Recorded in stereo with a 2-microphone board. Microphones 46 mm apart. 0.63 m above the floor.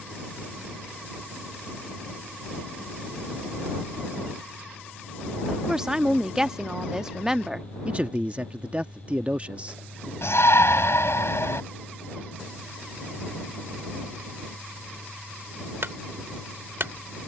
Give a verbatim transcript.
Of course, I'm only guessing all this, remember. Each of these after the death of Theodosius.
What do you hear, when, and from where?
5.5 s a woman speaking: 15° right (ahead or behind)
7.8 s a man speaking: 30° right (ahead or behind)
10.2 s a shout: 70° left (ahead or behind)
15.8 s a clunk: 60° right (ahead or behind)